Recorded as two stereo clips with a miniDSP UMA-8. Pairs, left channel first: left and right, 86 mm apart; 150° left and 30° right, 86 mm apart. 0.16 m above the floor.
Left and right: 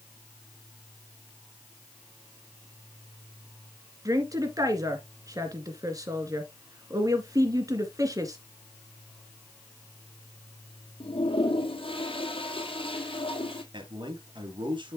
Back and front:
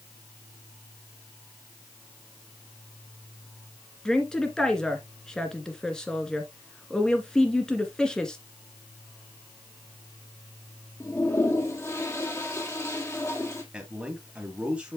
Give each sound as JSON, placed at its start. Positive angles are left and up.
{"t": 4.0, "sound": "a woman speaking", "azimuth_deg": -130, "distance_m": 2.0}
{"t": 11.0, "sound": "a toilet flushing", "azimuth_deg": 90, "distance_m": 2.0}
{"t": 13.7, "sound": "a man speaking", "azimuth_deg": -110, "distance_m": 3.0}